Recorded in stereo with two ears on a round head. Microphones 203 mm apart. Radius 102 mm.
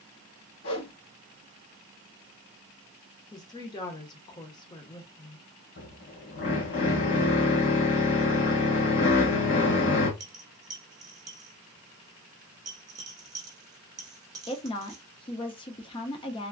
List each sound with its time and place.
0.6 s a whoosh: 65° left (ahead or behind), 1.6 m
3.3 s a woman speaking: 20° left (ahead or behind), 0.8 m
5.8 s a drill: 60° left (ahead or behind), 1.5 m
10.2 s a dropped coin: 15° right (ahead or behind), 0.9 m
14.5 s a woman speaking: 25° left (ahead or behind), 0.6 m